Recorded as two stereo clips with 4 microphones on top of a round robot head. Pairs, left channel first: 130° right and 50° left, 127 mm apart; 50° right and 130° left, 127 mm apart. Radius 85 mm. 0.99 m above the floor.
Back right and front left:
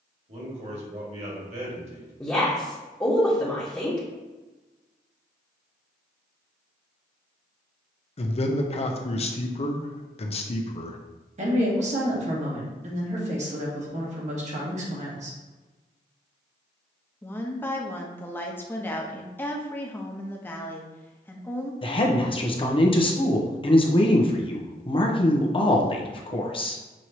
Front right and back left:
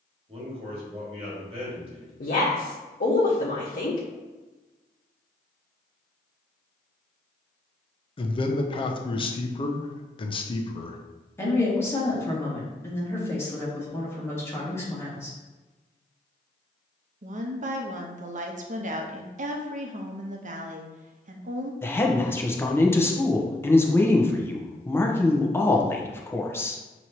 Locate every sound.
0.3 s a man speaking: 85° left, 1.9 m
2.2 s a woman speaking: 50° right, 1.2 m
8.2 s a man speaking: 95° right, 0.7 m
11.4 s a woman speaking: 20° left, 1.7 m
17.2 s a woman speaking: 155° left, 0.8 m
21.8 s a woman speaking: 115° right, 0.9 m